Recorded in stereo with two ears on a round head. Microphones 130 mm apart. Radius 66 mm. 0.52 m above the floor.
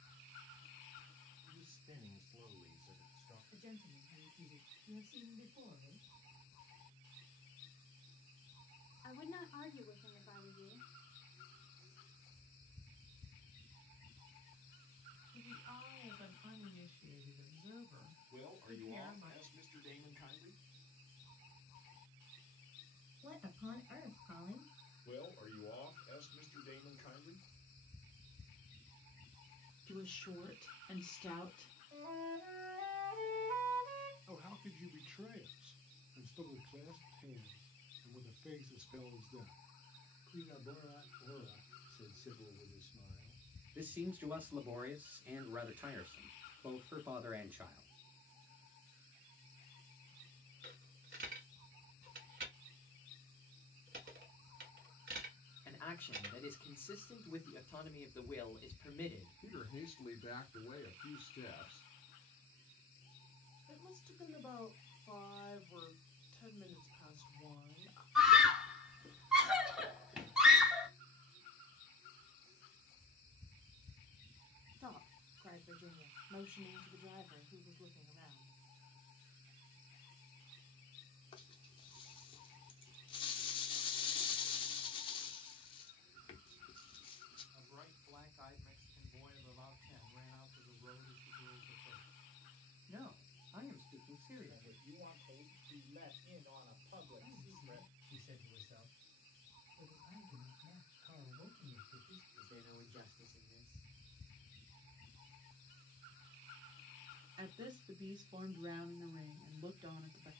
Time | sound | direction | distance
1.5 | a man speaking | 40° right (ahead or behind) | 1.1 m
3.5 | a woman speaking | 50° right (ahead or behind) | 2 m
9.0 | a woman speaking | 25° left (ahead or behind) | 1.1 m
15.3 | a woman speaking | 50° right (ahead or behind) | 2 m
18.3 | a man speaking | 15° right (ahead or behind) | 1.8 m
23.2 | a woman speaking | 15° right (ahead or behind) | 1.8 m
25.1 | a man speaking | 40° left (ahead or behind) | 1.5 m
29.9 | a woman speaking | 5° left (ahead or behind) | 1.0 m
31.9 | a flute | 45° right (ahead or behind) | 2 m
34.3 | a man speaking | 5° right (ahead or behind) | 0.7 m
40.3 | a man speaking | 15° left (ahead or behind) | 1.0 m
43.8 | a man speaking | 15° right (ahead or behind) | 0.7 m
50.6 | a dropped coin | 70° right (ahead or behind) | 1.4 m
55.6 | a man speaking | 15° left (ahead or behind) | 0.9 m
59.4 | a man speaking | 35° left (ahead or behind) | 1.2 m
63.7 | a woman speaking | 10° left (ahead or behind) | 1.0 m
68.2 | a scream | 5° right (ahead or behind) | 0.9 m
74.8 | a woman speaking | 10° right (ahead or behind) | 1.0 m
81.3 | a rattle | 35° left (ahead or behind) | 0.8 m
87.5 | a man speaking | 15° right (ahead or behind) | 1.7 m
92.9 | a man speaking | 15° right (ahead or behind) | 0.7 m
94.5 | a man speaking | 55° right (ahead or behind) | 1.2 m
97.2 | a man speaking | 45° right (ahead or behind) | 2 m
102.4 | a man speaking | 35° right (ahead or behind) | 1.2 m
107.4 | a woman speaking | 30° right (ahead or behind) | 0.9 m